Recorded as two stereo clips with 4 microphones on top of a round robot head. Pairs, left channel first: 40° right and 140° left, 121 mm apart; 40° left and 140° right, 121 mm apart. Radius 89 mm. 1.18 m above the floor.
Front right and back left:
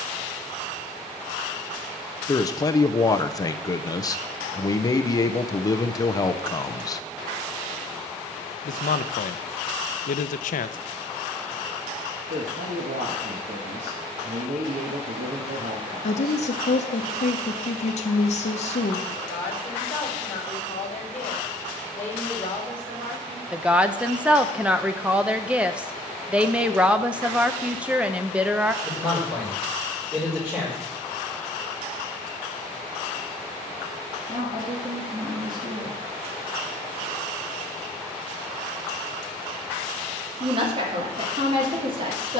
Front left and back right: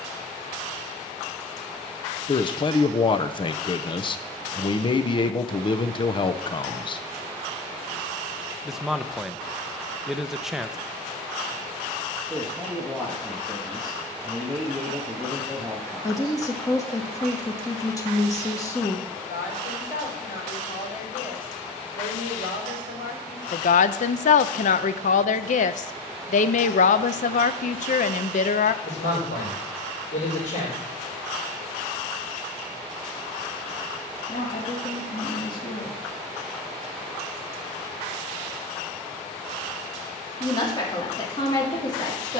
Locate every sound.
2.3 s a man speaking: 10° left, 0.7 m
8.7 s a man speaking: 55° right, 0.6 m
12.3 s a man speaking: 125° left, 1.6 m
16.0 s a woman speaking: 25° right, 1.2 m
19.1 s a woman speaking: 40° left, 4 m
23.5 s a woman speaking: 60° left, 0.6 m
28.8 s a man speaking: 60° left, 4.5 m
34.3 s a woman speaking: 85° left, 2.5 m
40.4 s a woman speaking: 95° left, 3 m